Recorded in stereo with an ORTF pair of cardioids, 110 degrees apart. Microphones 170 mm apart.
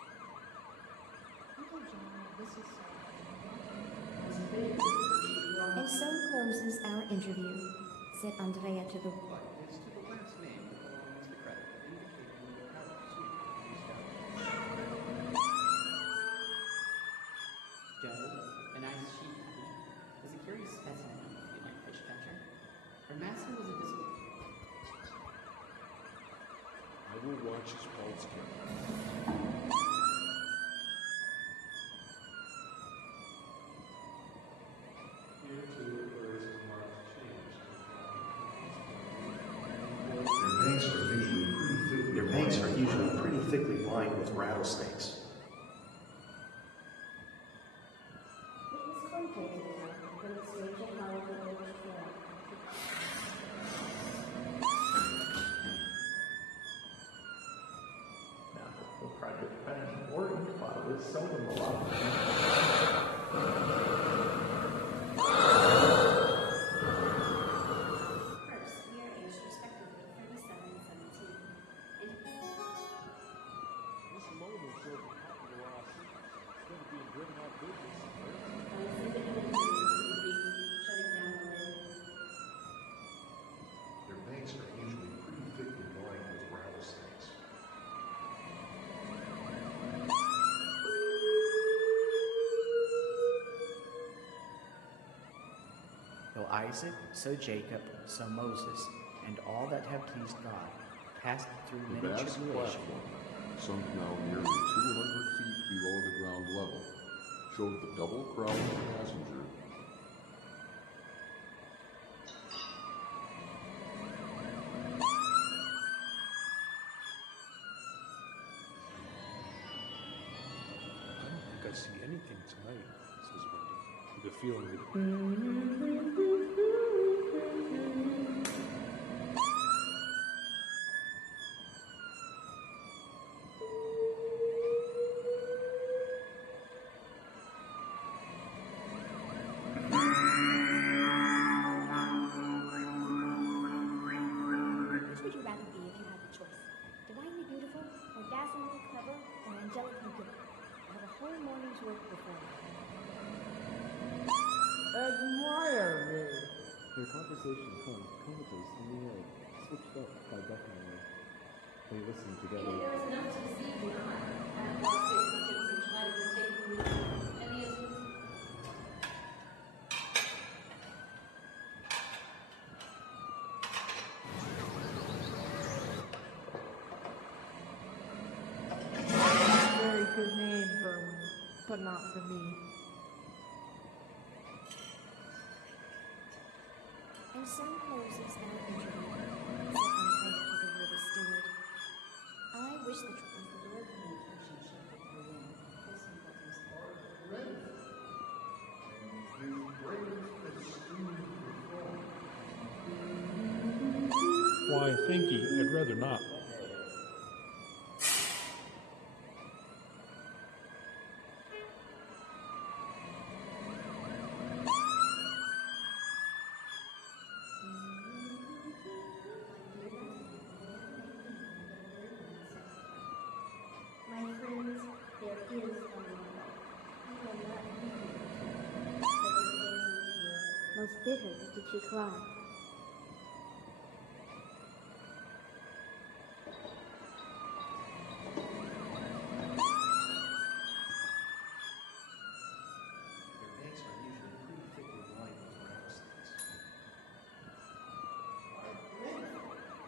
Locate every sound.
1.6 s a woman speaking: 45° right, 2 m
4.2 s a woman speaking: 60° left, 3 m
5.8 s a woman speaking: 10° right, 1.5 m
9.3 s a man speaking: 65° right, 1.9 m
14.3 s a cat meowing: 35° left, 4 m
18.0 s a man speaking: 55° right, 2.5 m
24.2 s tapping: 20° left, 0.5 m
27.1 s a man speaking: 50° left, 0.9 m
28.7 s a drawer: 20° right, 4 m
35.4 s a man speaking: 50° right, 4.5 m
40.4 s a man speaking: 70° left, 6.5 m
42.1 s a man speaking: straight ahead, 3.5 m
48.7 s a woman speaking: 25° left, 2.5 m
52.7 s a cupboard door: 25° left, 2 m
58.5 s a man speaking: 20° left, 2 m
61.5 s breathing: 35° left, 1.0 m
68.5 s a woman speaking: 55° right, 4.5 m
72.2 s a ringtone: 60° left, 2.5 m
74.1 s a man speaking: 10° right, 1.0 m
78.7 s a woman speaking: 50° right, 4.5 m
84.1 s a man speaking: straight ahead, 5.5 m
90.8 s an alarm: 40° right, 2.5 m
96.3 s a man speaking: 55° right, 1.1 m
101.9 s a man speaking: 25° left, 1.2 m
108.5 s an explosion: 45° left, 3.5 m
112.3 s cutlery clinking: 5° left, 2.5 m
118.7 s a phone ringing: 5° left, 2 m
121.2 s a man speaking: 50° right, 0.9 m
124.9 s singing: 10° right, 1.6 m
128.4 s breaking glass: 50° left, 3.5 m
133.6 s an alarm: 15° left, 2.5 m
139.8 s singing: 15° left, 1.8 m
145.1 s a woman speaking: 40° right, 1.2 m
150.9 s a woman speaking: 40° right, 0.9 m
154.9 s a woman speaking: 15° right, 0.8 m
157.0 s a man speaking: 45° left, 0.8 m
162.6 s a woman speaking: 40° right, 5 m
166.7 s a door slam: 55° left, 3 m
169.0 s dishes clattering: 50° right, 1.6 m
174.2 s a bird: 70° left, 1.0 m
176.1 s a toilet flushing: 50° left, 1.8 m
179.8 s a woman speaking: 15° right, 0.8 m
184.7 s a clink: 55° right, 3 m
187.3 s a woman speaking: 70° right, 1.0 m
193.3 s a woman speaking: 20° right, 3 m
196.7 s a man speaking: 15° left, 6.5 m
202.8 s singing: 35° right, 3.5 m
204.7 s a man speaking: 35° left, 0.5 m
206.3 s a rattle: 15° left, 3.5 m
211.5 s a trumpet: 50° left, 0.8 m
217.6 s singing: 30° right, 1.6 m
219.5 s a woman speaking: 20° left, 6.5 m
224.1 s a woman speaking: straight ahead, 2.5 m
230.8 s a woman speaking: 25° right, 0.6 m
236.5 s keys jangling: 65° left, 2 m
243.4 s a man speaking: 65° left, 2.0 m
246.4 s a buzzer: 40° left, 2 m
248.5 s a man speaking: 60° right, 4 m